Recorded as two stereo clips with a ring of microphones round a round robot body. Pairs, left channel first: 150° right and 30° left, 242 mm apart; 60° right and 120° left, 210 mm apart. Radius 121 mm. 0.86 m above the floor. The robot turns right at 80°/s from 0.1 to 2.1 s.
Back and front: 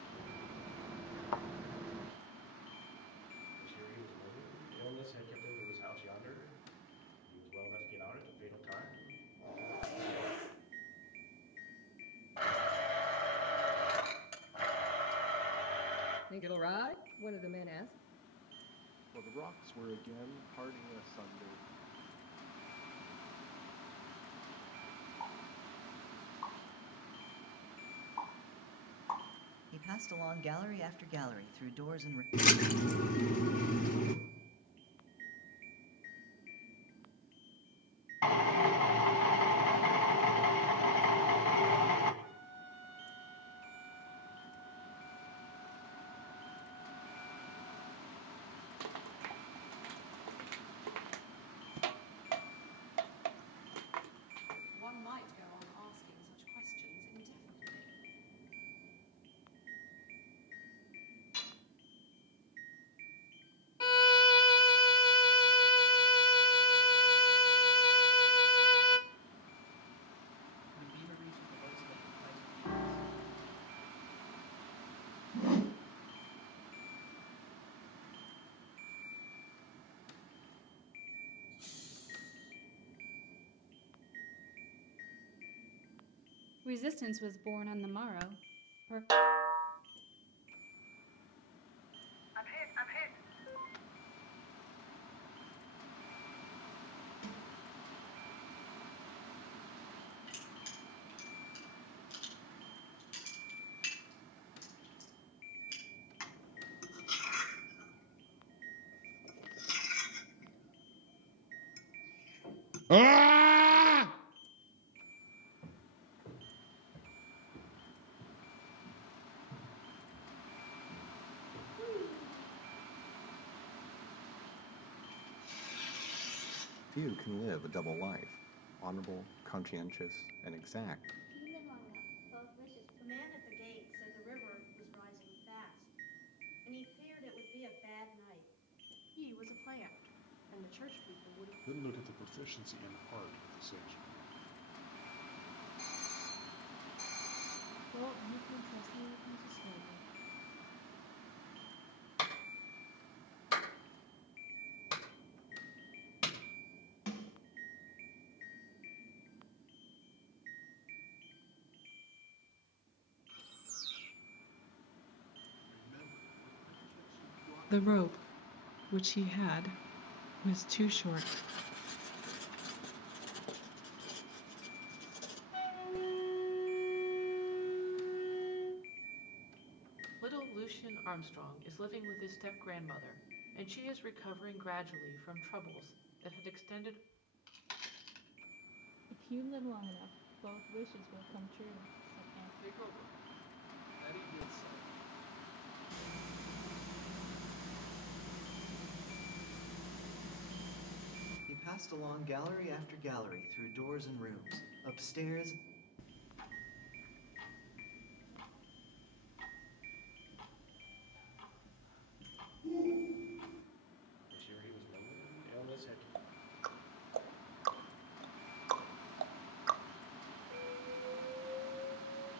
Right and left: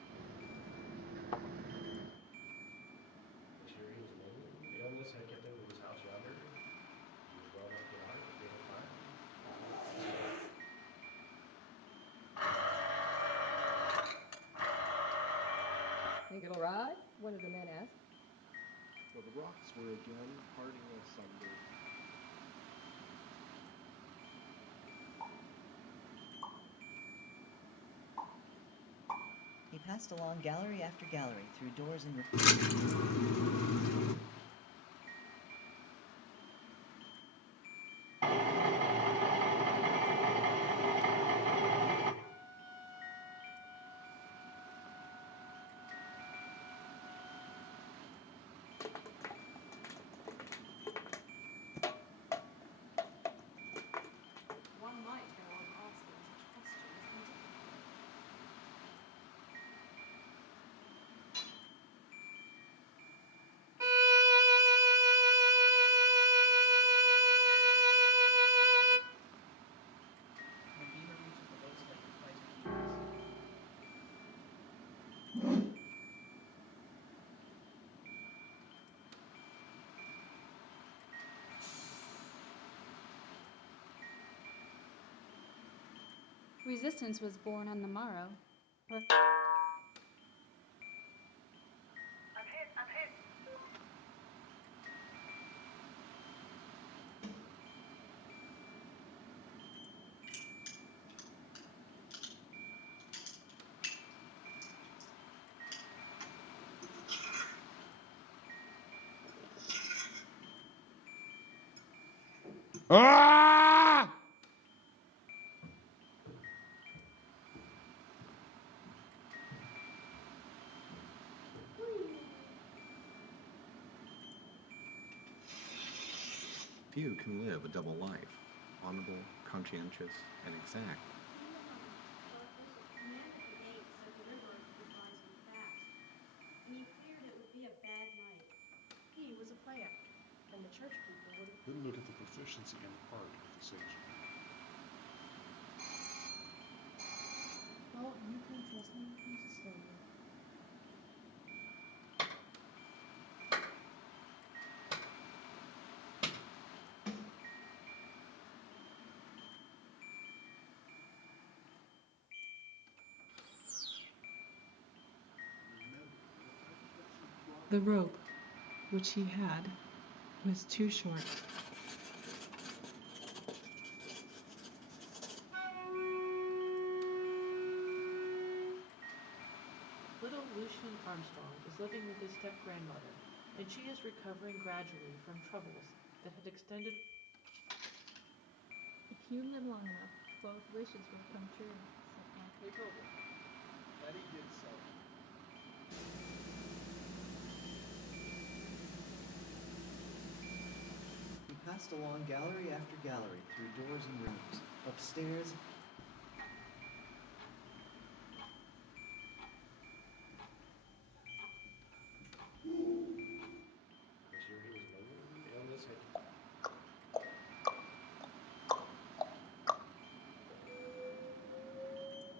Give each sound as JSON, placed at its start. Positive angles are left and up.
{"t": 1.3, "sound": "a thud", "azimuth_deg": -130, "distance_m": 0.9}
{"t": 3.5, "sound": "a man speaking", "azimuth_deg": -110, "distance_m": 5.0}
{"t": 9.4, "sound": "a zipper", "azimuth_deg": -110, "distance_m": 7.5}
{"t": 12.4, "sound": "a blender", "azimuth_deg": -85, "distance_m": 3.5}
{"t": 16.3, "sound": "a woman speaking", "azimuth_deg": -130, "distance_m": 0.7}
{"t": 19.1, "sound": "a man speaking", "azimuth_deg": 125, "distance_m": 0.9}
{"t": 25.2, "sound": "a pop", "azimuth_deg": -150, "distance_m": 3.5}
{"t": 29.7, "sound": "a man speaking", "azimuth_deg": -5, "distance_m": 0.8}
{"t": 32.3, "sound": "a splash", "azimuth_deg": -90, "distance_m": 1.1}
{"t": 38.2, "sound": "a drill", "azimuth_deg": -170, "distance_m": 2.0}
{"t": 42.2, "sound": "a trumpet", "azimuth_deg": -85, "distance_m": 6.5}
{"t": 48.8, "sound": "a rattle", "azimuth_deg": 15, "distance_m": 0.5}
{"t": 54.7, "sound": "a woman speaking", "azimuth_deg": -155, "distance_m": 5.5}
{"t": 61.3, "sound": "hammering", "azimuth_deg": -140, "distance_m": 6.5}
{"t": 63.8, "sound": "a violin", "azimuth_deg": 175, "distance_m": 0.5}
{"t": 70.8, "sound": "a man speaking", "azimuth_deg": -170, "distance_m": 7.0}
{"t": 72.7, "sound": "a piano", "azimuth_deg": -145, "distance_m": 2.5}
{"t": 75.3, "sound": "a whoosh", "azimuth_deg": -160, "distance_m": 1.6}
{"t": 81.5, "sound": "laughter", "azimuth_deg": -100, "distance_m": 8.0}
{"t": 86.7, "sound": "a woman speaking", "azimuth_deg": -5, "distance_m": 0.7}
{"t": 89.1, "sound": "a snare drum", "azimuth_deg": -45, "distance_m": 0.9}
{"t": 92.3, "sound": "a man speaking", "azimuth_deg": 175, "distance_m": 0.9}
{"t": 97.2, "sound": "a snare drum", "azimuth_deg": -175, "distance_m": 5.5}
{"t": 100.3, "sound": "crushing", "azimuth_deg": -100, "distance_m": 8.0}
{"t": 106.2, "sound": "cutlery clinking", "azimuth_deg": -170, "distance_m": 1.3}
{"t": 112.9, "sound": "a scream", "azimuth_deg": 10, "distance_m": 0.5}
{"t": 115.6, "sound": "footsteps", "azimuth_deg": -100, "distance_m": 4.5}
{"t": 121.8, "sound": "a child speaking", "azimuth_deg": 165, "distance_m": 3.0}
{"t": 125.1, "sound": "tearing paper", "azimuth_deg": 180, "distance_m": 1.8}
{"t": 126.9, "sound": "a man speaking", "azimuth_deg": 135, "distance_m": 0.6}
{"t": 131.2, "sound": "a woman speaking", "azimuth_deg": -95, "distance_m": 2.0}
{"t": 133.0, "sound": "a woman speaking", "azimuth_deg": -100, "distance_m": 6.0}
{"t": 139.2, "sound": "a woman speaking", "azimuth_deg": 160, "distance_m": 1.7}
{"t": 141.7, "sound": "a man speaking", "azimuth_deg": -95, "distance_m": 1.1}
{"t": 145.8, "sound": "a doorbell", "azimuth_deg": 175, "distance_m": 1.6}
{"t": 147.9, "sound": "a woman speaking", "azimuth_deg": -165, "distance_m": 1.1}
{"t": 152.2, "sound": "a clap", "azimuth_deg": -170, "distance_m": 3.5}
{"t": 157.1, "sound": "a snare drum", "azimuth_deg": -155, "distance_m": 5.0}
{"t": 163.3, "sound": "a bird", "azimuth_deg": 50, "distance_m": 1.3}
{"t": 165.6, "sound": "a man speaking", "azimuth_deg": -155, "distance_m": 7.0}
{"t": 167.7, "sound": "a woman speaking", "azimuth_deg": 165, "distance_m": 0.6}
{"t": 171.2, "sound": "writing", "azimuth_deg": -150, "distance_m": 1.0}
{"t": 175.5, "sound": "a flute", "azimuth_deg": 145, "distance_m": 1.0}
{"t": 180.2, "sound": "a woman speaking", "azimuth_deg": -165, "distance_m": 1.8}
{"t": 187.1, "sound": "a crack", "azimuth_deg": -135, "distance_m": 3.0}
{"t": 189.1, "sound": "a woman speaking", "azimuth_deg": 95, "distance_m": 0.7}
{"t": 192.6, "sound": "a woman speaking", "azimuth_deg": -150, "distance_m": 1.7}
{"t": 195.9, "sound": "a hiss", "azimuth_deg": -135, "distance_m": 5.5}
{"t": 201.5, "sound": "a man speaking", "azimuth_deg": -125, "distance_m": 2.0}
{"t": 204.5, "sound": "a snare drum", "azimuth_deg": -145, "distance_m": 1.7}
{"t": 206.0, "sound": "ticking", "azimuth_deg": -110, "distance_m": 1.6}
{"t": 212.6, "sound": "a shout", "azimuth_deg": -110, "distance_m": 9.5}
{"t": 214.2, "sound": "a man speaking", "azimuth_deg": -110, "distance_m": 2.5}
{"t": 216.2, "sound": "ticking", "azimuth_deg": 5, "distance_m": 0.9}
{"t": 220.5, "sound": "an alarm", "azimuth_deg": -150, "distance_m": 5.5}